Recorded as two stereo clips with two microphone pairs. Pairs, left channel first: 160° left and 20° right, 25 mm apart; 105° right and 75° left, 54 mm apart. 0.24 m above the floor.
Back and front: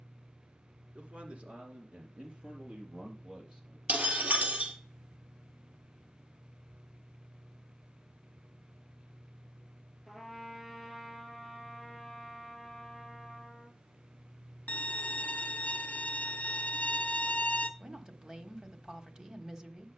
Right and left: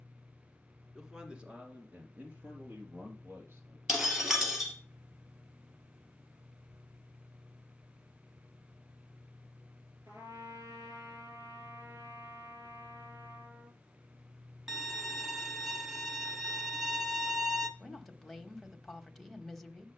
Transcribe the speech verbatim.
You'll find this island an infernally run place. We're not to blame for the poverty and misery.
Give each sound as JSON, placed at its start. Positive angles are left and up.
{"t": 0.9, "sound": "a man speaking", "azimuth_deg": -5, "distance_m": 2.5}
{"t": 3.9, "sound": "breaking glass", "azimuth_deg": -10, "distance_m": 2.5}
{"t": 10.1, "sound": "a trumpet", "azimuth_deg": 70, "distance_m": 4.0}
{"t": 14.7, "sound": "a violin", "azimuth_deg": 160, "distance_m": 0.5}
{"t": 17.8, "sound": "a woman speaking", "azimuth_deg": -25, "distance_m": 1.0}